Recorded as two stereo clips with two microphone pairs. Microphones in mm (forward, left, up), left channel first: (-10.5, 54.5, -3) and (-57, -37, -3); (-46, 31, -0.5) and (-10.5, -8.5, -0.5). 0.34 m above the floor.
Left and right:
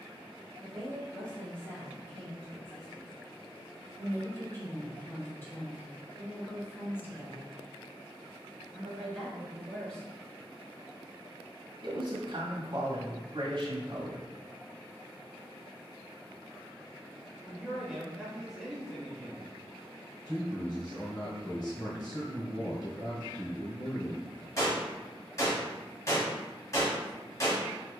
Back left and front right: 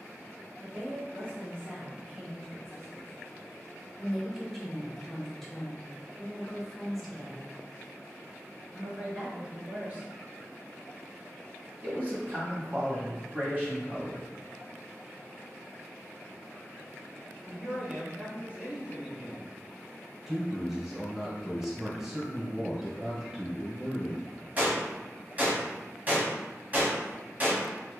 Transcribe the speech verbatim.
Very pleasant sound came to its assistance. When the countrymen counted twenty, we were good friends together. I'm afraid that would be worse. It was of common quality, grayish in color. And here I am, happy as anything again. Two bruises on that place mark a certain want of aptitude in learning.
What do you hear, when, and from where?
0.6 s a woman speaking: 40° right, 1.0 m; by 3.1 s 10° left, 2.0 m
4.0 s a woman speaking: 55° left, 1.0 m
8.7 s a woman speaking: 15° right, 1.2 m
11.8 s a man speaking: 100° right, 1.5 m
17.4 s a man speaking: 40° right, 0.9 m
20.3 s a man speaking: 30° left, 1.6 m
24.6 s a gunshot: 10° left, 1.3 m